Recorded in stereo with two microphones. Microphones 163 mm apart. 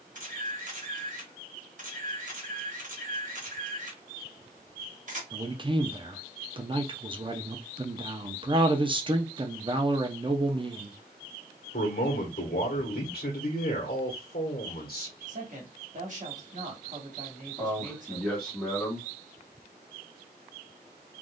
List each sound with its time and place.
0.1 s a camera shutter: 50° right (ahead or behind), 1.4 m
5.3 s a man speaking: 30° right (ahead or behind), 0.7 m
11.7 s a man speaking: 70° left (ahead or behind), 1.3 m
15.3 s a woman speaking: 50° right (ahead or behind), 1.6 m
17.6 s a man speaking: 10° left (ahead or behind), 1.4 m